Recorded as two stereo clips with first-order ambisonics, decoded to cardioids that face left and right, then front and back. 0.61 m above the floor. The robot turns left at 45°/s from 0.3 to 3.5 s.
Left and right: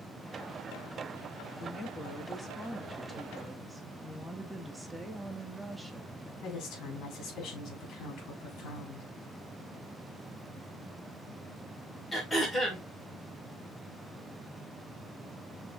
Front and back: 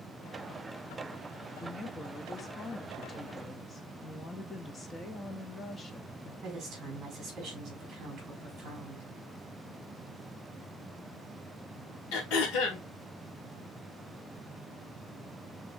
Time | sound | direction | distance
1.6 | a woman speaking | 75° left | 0.7 m
6.4 | a woman speaking | 120° left | 4 m
12.1 | throat clearing | 15° left | 1.5 m